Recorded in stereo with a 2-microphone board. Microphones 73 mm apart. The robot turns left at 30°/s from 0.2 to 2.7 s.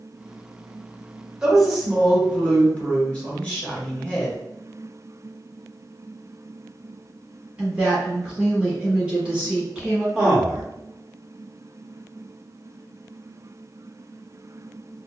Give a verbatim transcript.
There was a small blue bruise on his shaggy head, and that uncleanly image of deceit came upon her.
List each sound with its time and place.
1.4 s a woman speaking: 170° right, 1.1 m; by 4.4 s 150° left, 1.1 m
7.6 s a woman speaking: 15° right (ahead or behind), 1.4 m
10.2 s a man speaking: 15° right (ahead or behind), 1.1 m